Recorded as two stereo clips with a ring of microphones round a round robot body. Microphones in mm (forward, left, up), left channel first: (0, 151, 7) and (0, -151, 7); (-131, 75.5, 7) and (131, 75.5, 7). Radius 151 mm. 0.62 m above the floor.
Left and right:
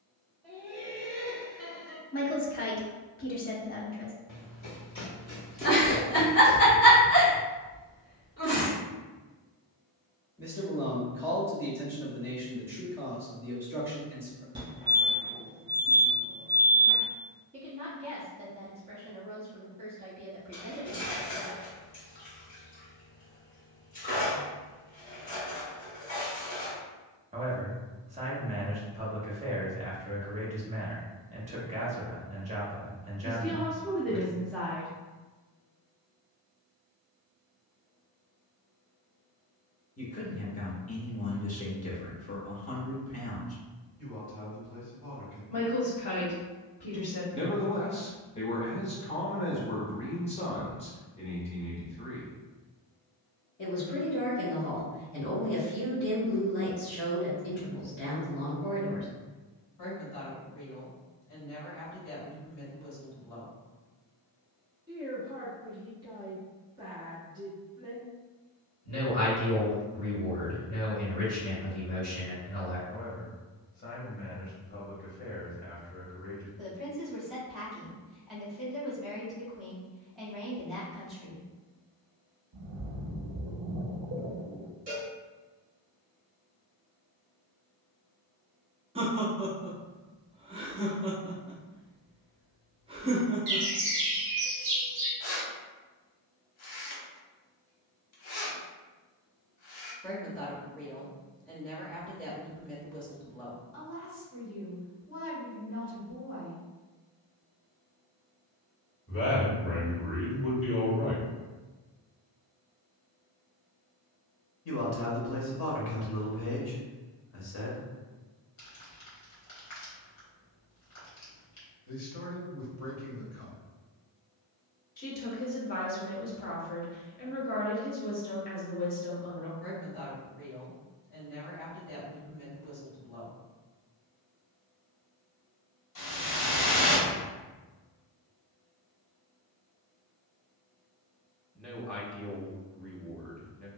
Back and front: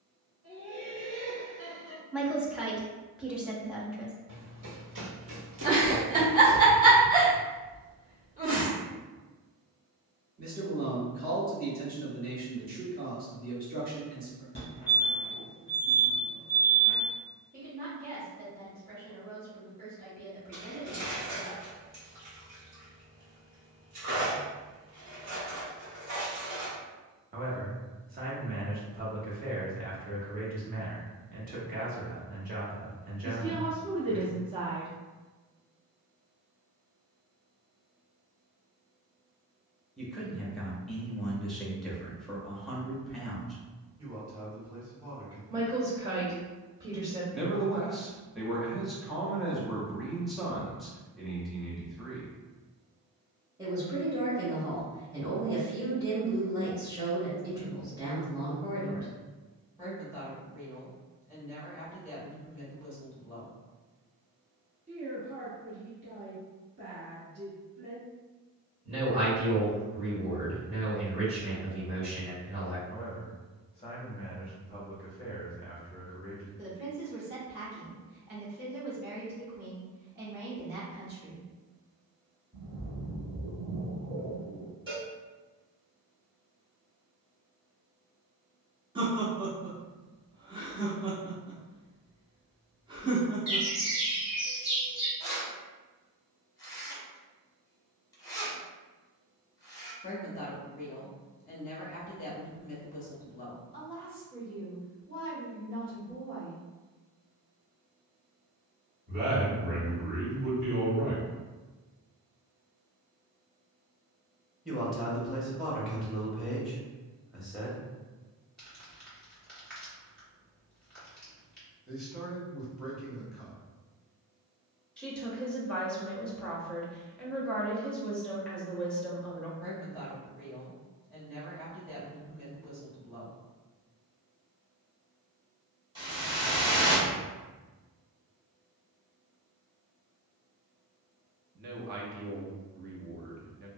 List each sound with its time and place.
0.4 s laughter: 10° left, 1.4 m; by 2.0 s 60° left, 1.4 m
2.1 s a woman speaking: 85° left, 0.6 m
4.3 s running footsteps: 40° left, 1.8 m; by 6.6 s 15° right, 0.8 m
5.6 s a giggle: 55° left, 1.8 m
10.4 s a man speaking: 15° right, 0.9 m
14.6 s a fire alarm: 150° right, 1.5 m
17.5 s a woman speaking: 35° right, 1.2 m
20.5 s cutlery clinking: 25° left, 1.0 m
27.3 s a man speaking: 35° right, 0.7 m
33.2 s a woman speaking: 5° left, 0.5 m
40.0 s a man speaking: 95° left, 0.7 m
44.0 s a man speaking: 75° left, 2.0 m
45.5 s a woman speaking: 50° left, 1.7 m
47.3 s a man speaking: 90° left, 0.8 m
53.6 s a woman speaking: 70° left, 1.3 m
59.8 s a woman speaking: 80° left, 1.4 m
64.9 s a woman speaking: 25° right, 0.6 m
68.8 s a man speaking: 65° left, 1.9 m
72.9 s a man speaking: 130° left, 0.8 m
76.6 s a woman speaking: straight ahead, 1.2 m
82.5 s a splash: 70° right, 0.6 m
84.9 s a cowbell: 55° right, 1.2 m
89.0 s laughter: 45° right, 0.6 m
93.5 s a bird: 60° right, 1.0 m
95.2 s keys jangling: 105° left, 0.9 m
100.0 s a woman speaking: 170° left, 0.6 m
103.7 s a woman speaking: 65° left, 1.8 m
109.1 s a man speaking: 45° left, 1.7 m
114.7 s a man speaking: 90° left, 0.9 m
118.6 s crumpling: 95° left, 1.7 m
121.9 s a man speaking: 90° left, 1.0 m
125.0 s a woman speaking: 100° left, 0.7 m
129.6 s a woman speaking: 90° left, 1.2 m
135.9 s a whoosh: 70° left, 1.8 m
141.6 s a man speaking: 5° left, 0.6 m